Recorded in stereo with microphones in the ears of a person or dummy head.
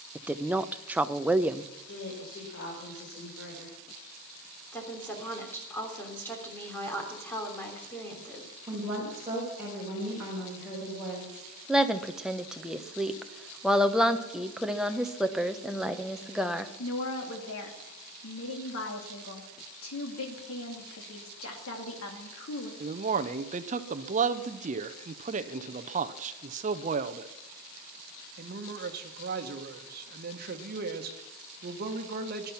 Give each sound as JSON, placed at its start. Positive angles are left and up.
{"t": 0.1, "sound": "a woman speaking", "side_deg": -10, "distance_m": 0.7}
{"t": 1.9, "sound": "a woman speaking", "side_deg": 60, "distance_m": 5.5}
{"t": 4.7, "sound": "a woman speaking", "side_deg": 15, "distance_m": 3.5}
{"t": 8.7, "sound": "a woman speaking", "side_deg": -10, "distance_m": 4.5}
{"t": 11.7, "sound": "a woman speaking", "side_deg": 0, "distance_m": 1.1}
{"t": 16.8, "sound": "a woman speaking", "side_deg": 75, "distance_m": 2.5}
{"t": 22.8, "sound": "a man speaking", "side_deg": -35, "distance_m": 0.7}
{"t": 28.4, "sound": "a man speaking", "side_deg": -50, "distance_m": 1.4}